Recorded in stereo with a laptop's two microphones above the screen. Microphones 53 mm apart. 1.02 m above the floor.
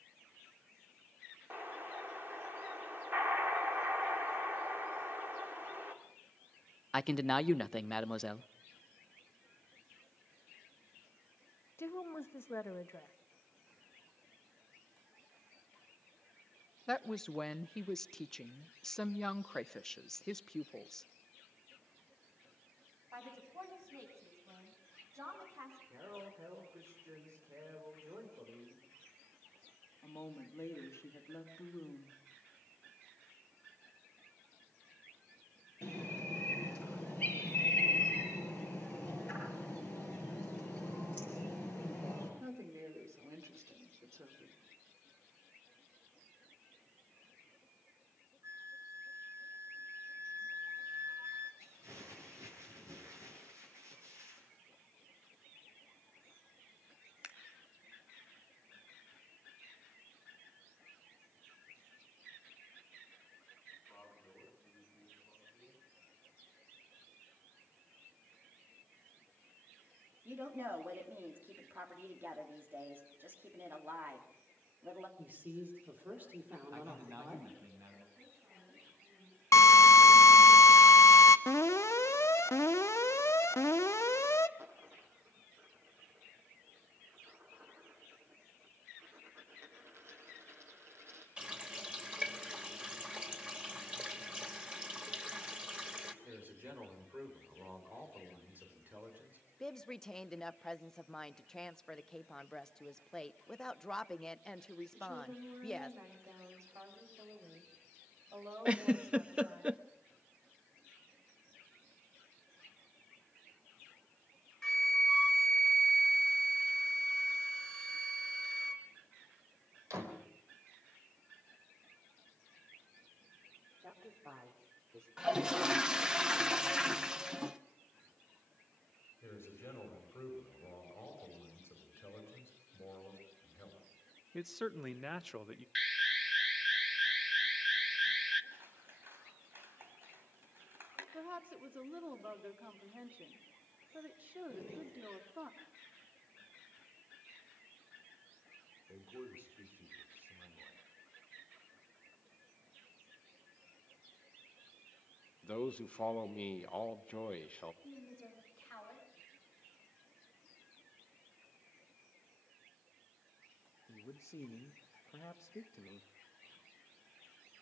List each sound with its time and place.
1.5 s an explosion: 45° right (ahead or behind), 1.8 m
6.9 s a man speaking: 10° left (ahead or behind), 0.6 m
11.8 s a woman speaking: 50° left (ahead or behind), 0.8 m
16.9 s a woman speaking: 10° left (ahead or behind), 0.5 m
23.1 s a woman speaking: 85° right, 9 m
25.9 s a man speaking: 80° right, 4 m
30.0 s a woman speaking: 60° left (ahead or behind), 2.5 m
35.8 s a bird: 25° left (ahead or behind), 7 m
42.4 s a woman speaking: 75° right (ahead or behind), 3.5 m
48.4 s a flute: 70° right (ahead or behind), 3 m
51.6 s crumpling: 75° right (ahead or behind), 9 m
57.2 s scissors: 20° right (ahead or behind), 1.5 m
63.9 s a man speaking: 25° left (ahead or behind), 9 m
70.2 s a woman speaking: 45° right (ahead or behind), 2.5 m
75.2 s a man speaking: 40° right (ahead or behind), 2.5 m
76.7 s a man speaking: 85° right, 8 m
78.2 s a woman speaking: 55° right (ahead or behind), 9 m
79.5 s a drill: 75° left (ahead or behind), 1.0 m
81.5 s an alarm: 70° left (ahead or behind), 1.0 m
84.6 s a dropped coin: 55° right (ahead or behind), 5 m
91.4 s a running tap: 20° right (ahead or behind), 3 m
96.2 s a man speaking: 40° right (ahead or behind), 4.5 m
99.6 s a woman speaking: 10° left (ahead or behind), 0.6 m
104.9 s a woman speaking: 65° right (ahead or behind), 5.5 m
108.7 s a giggle: 20° right (ahead or behind), 0.9 m
114.6 s a flute: 10° left (ahead or behind), 1.5 m
119.9 s a door slam: 80° right, 3.5 m
123.8 s a woman speaking: 50° right (ahead or behind), 3.5 m
125.2 s a toilet flushing: 15° right (ahead or behind), 0.7 m
129.2 s a man speaking: 50° left (ahead or behind), 5.5 m
134.3 s a man speaking: 5° right (ahead or behind), 0.7 m
135.8 s an alarm: centre (ahead or behind), 0.9 m
138.5 s scissors: 50° right (ahead or behind), 2.5 m
141.1 s a woman speaking: 30° right (ahead or behind), 2.5 m
144.5 s a gunshot: 40° right (ahead or behind), 8.5 m
148.9 s a man speaking: 45° right (ahead or behind), 2.5 m
155.4 s a man speaking: 25° left (ahead or behind), 0.8 m
157.8 s a woman speaking: 20° left (ahead or behind), 7 m
163.9 s a man speaking: 75° left (ahead or behind), 0.9 m